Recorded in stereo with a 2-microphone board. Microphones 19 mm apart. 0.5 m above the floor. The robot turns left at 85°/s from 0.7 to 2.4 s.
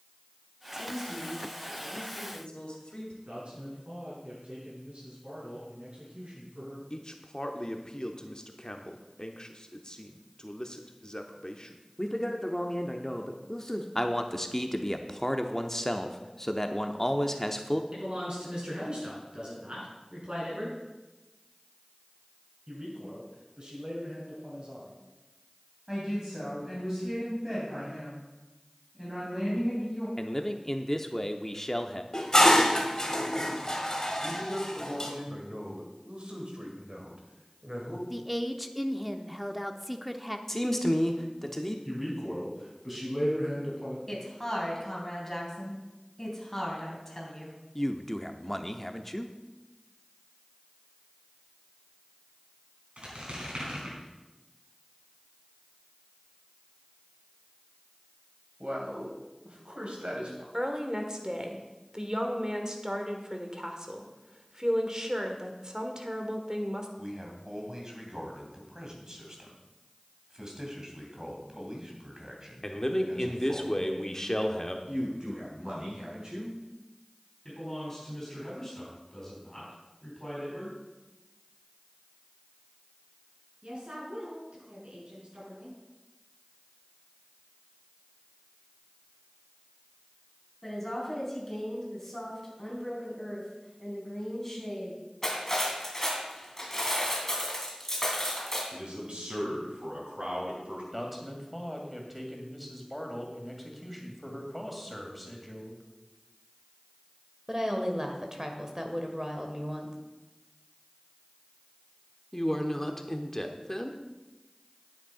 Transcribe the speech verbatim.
Seems to me until three. That's meant five. You have taken Missus Bartle in execution for her. Each partly appealed to Mister Campbell, anxious, it seemed, to elicit his approbation. We've begun at the wrong end, I know, but we'll soon... I want the ski to be a part of oneself, so that one always has full... It belongs to Mister Heatherstone, does it not? Replied Edward. He recoiled, but she laid her hand upon his arm. I did so, and was here and fed by him. And on landing in New York... And living in this way we shall have. We'll soon straighten out. And I hope... The age in him held out secret hat. Seems to me that to the... He recoiled, but she laid her hand upon... It's hard, Comrade Jackson. It's hard, I tell you. You do have money, haven't you? Well, of course that is not. Early next day, the young man started for the castle, feeling sure that some terrible thing must... We have always regarded the present system, facetiously called police protection. And living in this way we shall have... You do have money, haven't you? It belongs to Mister Heatherstone, does it not? Replied Edward. Yes, I will, declared the agent stubbornly. But as often as he gained the soft, unbroken earth and the green shade... It is absurd for a crowd of persons... Dodson and Fogg have taken Missus Bartle in execution for her cause, sir, said Job. But I only laugh at trifles that would have riled me once. You are not in debt, then?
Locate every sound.
0.7 s a man speaking: 160° right, 2.5 m; by 3.1 s 60° left, 2.5 m
3.2 s a man speaking: 70° right (ahead or behind), 5 m
6.9 s a man speaking: 40° left (ahead or behind), 0.9 m
12.0 s a man speaking: 25° left (ahead or behind), 0.8 m
13.9 s a man speaking: 20° left (ahead or behind), 0.7 m
17.9 s a man speaking: 50° right (ahead or behind), 5.5 m
22.7 s a man speaking: 55° right (ahead or behind), 2.5 m
25.9 s a woman speaking: 25° right (ahead or behind), 3.5 m
30.2 s a man speaking: 20° left (ahead or behind), 0.7 m
32.1 s dishes clattering: 25° left (ahead or behind), 1.7 m
34.2 s a man speaking: 55° right (ahead or behind), 2.5 m
38.1 s a woman speaking: 5° right (ahead or behind), 0.7 m
40.5 s a man speaking: 15° left (ahead or behind), 1.1 m
41.9 s a man speaking: 10° right (ahead or behind), 4 m
44.1 s a woman speaking: 15° left (ahead or behind), 3.5 m
47.8 s a man speaking: 10° left (ahead or behind), 0.7 m
53.0 s a squeak: 75° right (ahead or behind), 4 m
58.6 s a man speaking: 70° right (ahead or behind), 3 m
60.5 s a woman speaking: 30° right (ahead or behind), 1.4 m
67.0 s a man speaking: 35° right (ahead or behind), 2.5 m
72.6 s a man speaking: 25° left (ahead or behind), 1.1 m
74.9 s a man speaking: 40° right (ahead or behind), 6.5 m
77.5 s a man speaking: 20° left (ahead or behind), 4.5 m
83.6 s a woman speaking: 60° right (ahead or behind), 5 m
90.6 s a woman speaking: 5° left (ahead or behind), 4 m
95.2 s cutlery clinking: 15° left (ahead or behind), 3 m
98.7 s a man speaking: 75° right (ahead or behind), 5 m
100.9 s a man speaking: centre (ahead or behind), 2 m
107.5 s a woman speaking: 30° right (ahead or behind), 1.6 m
112.3 s a woman speaking: 15° left (ahead or behind), 1.1 m